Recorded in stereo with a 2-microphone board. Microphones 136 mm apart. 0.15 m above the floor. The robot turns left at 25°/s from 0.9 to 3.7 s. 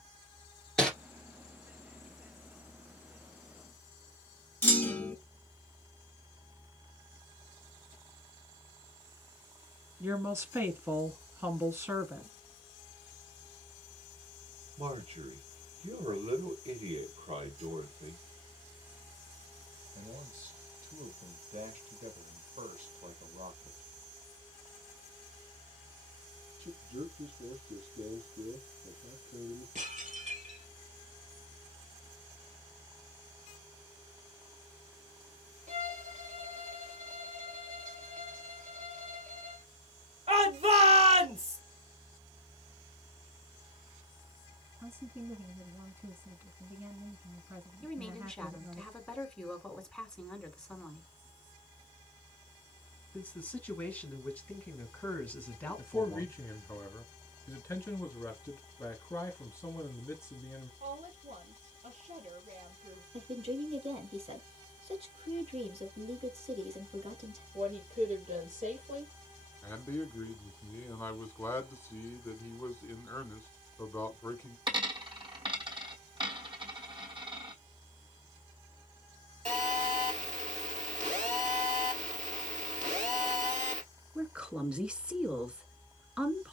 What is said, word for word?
Your most faithful, humble servant. Marjorie, you're a little idiot, cried Dorothy. And once two of them dashed together and burst like a rocket. Jerk this left to stand still. That's not turning. Advance! Constantine looking at the long to the subject and began mimicking the president. He remained in shadow to have a better view of what was passing under the sunlight. It's the situation in which thinking occurs is a doubtful one. Before reaching him, however, his attention was arrested by a cry from someone in the midst of the enemy. All at once, a shudder ran through. I've been dreaming again, he said. Such queer dreams of beleaguered cities and forgotten towns. What he could have done safely. Andy agreed with me, and I was glad to see that he was in earnest about breaking... We're clumsy seals. Un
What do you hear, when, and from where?
0.8 s crumpling: 5° left (ahead or behind), 1.7 m
4.6 s a clunk: 15° left (ahead or behind), 1.6 m
10.0 s a woman speaking: 20° right (ahead or behind), 1.3 m
14.8 s a man speaking: 50° right (ahead or behind), 2.5 m
19.9 s a man speaking: 75° right (ahead or behind), 4 m
26.6 s a man speaking: 50° right (ahead or behind), 2 m
29.8 s dishes clattering: 70° right (ahead or behind), 2.5 m
35.7 s a violin: 65° right (ahead or behind), 1.3 m
40.3 s a shout: 55° right (ahead or behind), 2.5 m
44.8 s a woman speaking: 15° right (ahead or behind), 1.5 m
47.8 s a woman speaking: 5° left (ahead or behind), 1.6 m
53.1 s a man speaking: 10° left (ahead or behind), 1.4 m
55.8 s a man speaking: 20° left (ahead or behind), 1.8 m
60.8 s a woman speaking: 60° right (ahead or behind), 4 m
63.1 s a woman speaking: 50° right (ahead or behind), 1.9 m
67.5 s a woman speaking: 65° right (ahead or behind), 4 m
69.6 s a man speaking: 20° left (ahead or behind), 1.1 m
74.7 s a dropped coin: 40° right (ahead or behind), 1.1 m
79.5 s a phone buzzing: 60° right (ahead or behind), 1.6 m
84.2 s a woman speaking: 5° right (ahead or behind), 1.5 m